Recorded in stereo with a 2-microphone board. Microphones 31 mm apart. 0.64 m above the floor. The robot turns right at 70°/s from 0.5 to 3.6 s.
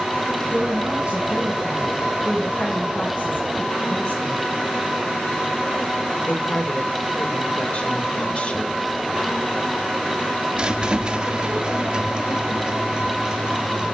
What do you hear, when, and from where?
0.5 s a woman speaking: 130° right, 4.5 m; by 4.4 s 90° left, 4.5 m
6.3 s a woman speaking: 55° left (ahead or behind), 2.5 m
10.6 s a squeak: 35° right (ahead or behind), 0.6 m